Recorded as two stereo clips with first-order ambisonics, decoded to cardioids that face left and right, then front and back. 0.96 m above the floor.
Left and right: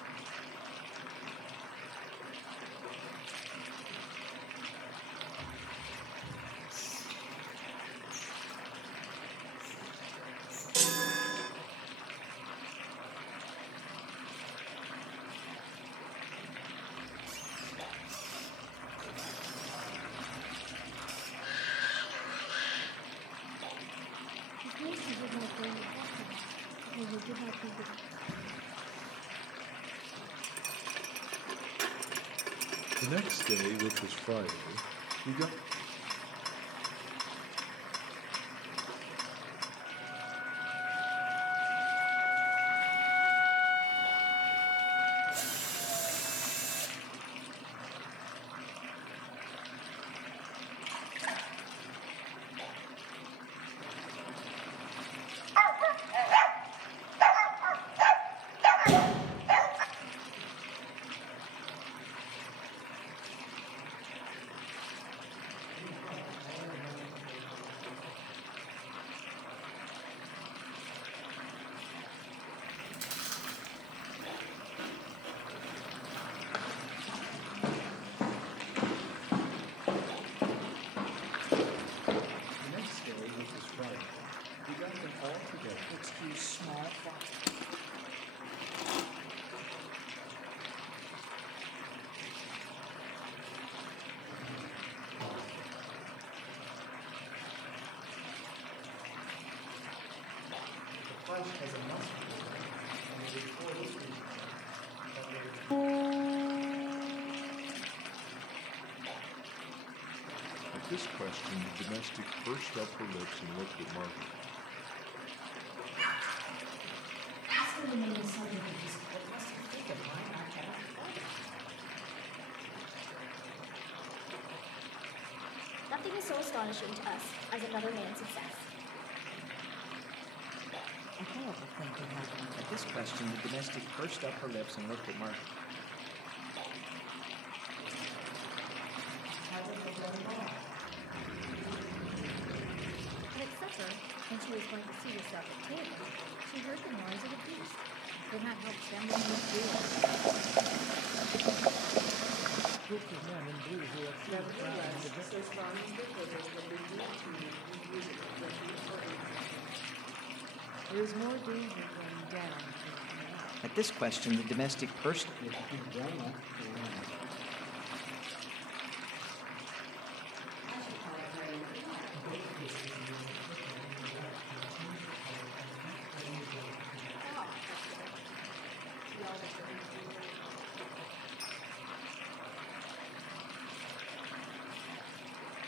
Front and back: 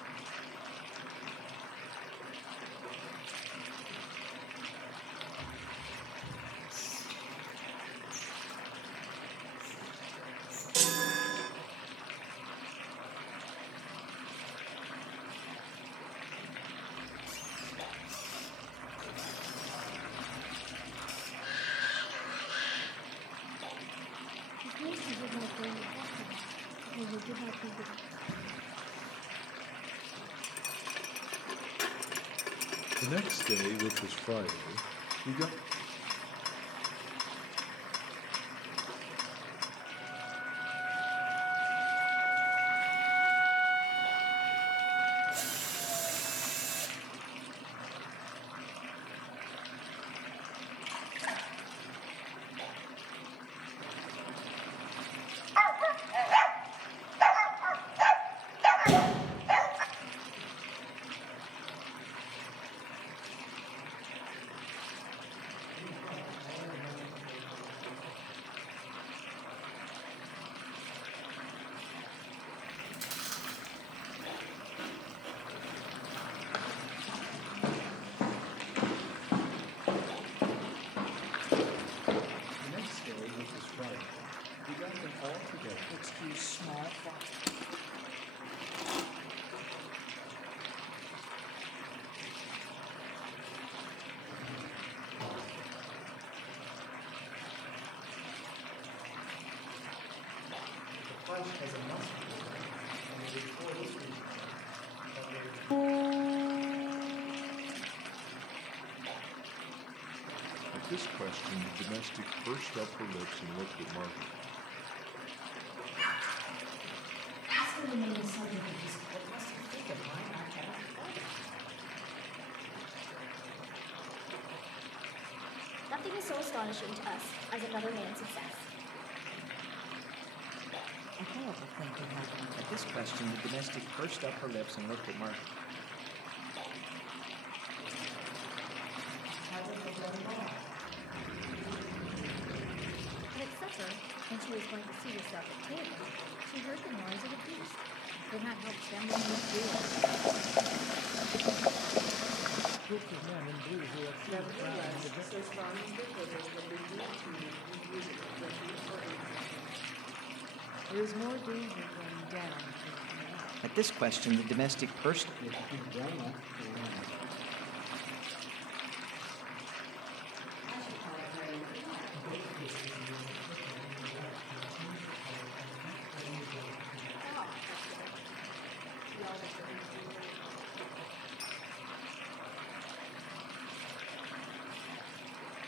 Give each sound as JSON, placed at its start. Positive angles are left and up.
{"t": 5.4, "sound": "running footsteps", "azimuth_deg": 15, "distance_m": 5.5}
{"t": 6.7, "sound": "whispering", "azimuth_deg": 20, "distance_m": 1.2}
{"t": 10.7, "sound": "a chime", "azimuth_deg": -130, "distance_m": 1.3}
{"t": 16.9, "sound": "a squeak", "azimuth_deg": -35, "distance_m": 2.0}
{"t": 21.4, "sound": "a shout", "azimuth_deg": 40, "distance_m": 2.5}
{"t": 24.6, "sound": "a woman speaking", "azimuth_deg": -110, "distance_m": 1.1}
{"t": 28.1, "sound": "a splash", "azimuth_deg": -45, "distance_m": 7.5}
{"t": 30.4, "sound": "cutlery clinking", "azimuth_deg": -50, "distance_m": 0.9}
{"t": 33.0, "sound": "a man speaking", "azimuth_deg": -60, "distance_m": 0.5}
{"t": 34.5, "sound": "a rattle", "azimuth_deg": -15, "distance_m": 1.1}
{"t": 39.8, "sound": "a flute", "azimuth_deg": -60, "distance_m": 9.5}
{"t": 45.3, "sound": "a drill", "azimuth_deg": -110, "distance_m": 2.5}
{"t": 50.8, "sound": "dripping", "azimuth_deg": -55, "distance_m": 3.0}
{"t": 55.6, "sound": "a dog barking", "azimuth_deg": -95, "distance_m": 0.6}
{"t": 58.9, "sound": "an explosion", "azimuth_deg": -60, "distance_m": 3.5}
{"t": 65.7, "sound": "a man speaking", "azimuth_deg": 10, "distance_m": 7.5}
{"t": 72.6, "sound": "chewing", "azimuth_deg": -95, "distance_m": 2.5}
{"t": 76.5, "sound": "footsteps", "azimuth_deg": 10, "distance_m": 2.0}
{"t": 82.6, "sound": "a man speaking", "azimuth_deg": -90, "distance_m": 1.8}
{"t": 85.9, "sound": "a woman speaking", "azimuth_deg": -55, "distance_m": 1.1}
{"t": 87.2, "sound": "crushing", "azimuth_deg": 65, "distance_m": 0.8}
{"t": 94.2, "sound": "a drawer", "azimuth_deg": -40, "distance_m": 5.5}
{"t": 101.1, "sound": "a man speaking", "azimuth_deg": -45, "distance_m": 3.5}
{"t": 105.7, "sound": "a piano", "azimuth_deg": 0, "distance_m": 1.1}
{"t": 110.7, "sound": "a man speaking", "azimuth_deg": 140, "distance_m": 0.5}
{"t": 116.0, "sound": "an explosion", "azimuth_deg": -50, "distance_m": 3.0}
{"t": 117.6, "sound": "a woman speaking", "azimuth_deg": -45, "distance_m": 7.0}
{"t": 119.1, "sound": "a man speaking", "azimuth_deg": -75, "distance_m": 3.5}
{"t": 125.9, "sound": "a woman speaking", "azimuth_deg": 75, "distance_m": 1.3}
{"t": 131.2, "sound": "a woman speaking", "azimuth_deg": 175, "distance_m": 0.8}
{"t": 132.6, "sound": "a man speaking", "azimuth_deg": -145, "distance_m": 0.8}
{"t": 139.3, "sound": "a woman speaking", "azimuth_deg": -60, "distance_m": 8.0}
{"t": 140.8, "sound": "a sliding door", "azimuth_deg": -60, "distance_m": 6.5}
{"t": 143.3, "sound": "a woman speaking", "azimuth_deg": -65, "distance_m": 0.9}
{"t": 149.1, "sound": "boiling", "azimuth_deg": -60, "distance_m": 0.6}
{"t": 152.9, "sound": "a man speaking", "azimuth_deg": -20, "distance_m": 0.6}
{"t": 154.2, "sound": "a woman speaking", "azimuth_deg": -95, "distance_m": 3.0}
{"t": 160.9, "sound": "a woman speaking", "azimuth_deg": -70, "distance_m": 0.8}
{"t": 163.6, "sound": "a man speaking", "azimuth_deg": 175, "distance_m": 0.6}
{"t": 165.4, "sound": "a man speaking", "azimuth_deg": 35, "distance_m": 1.4}
{"t": 170.7, "sound": "a woman speaking", "azimuth_deg": -45, "distance_m": 8.5}
{"t": 172.1, "sound": "a man speaking", "azimuth_deg": -55, "distance_m": 6.0}
{"t": 177.2, "sound": "a woman speaking", "azimuth_deg": -15, "distance_m": 3.0}
{"t": 181.4, "sound": "a clink", "azimuth_deg": -15, "distance_m": 7.5}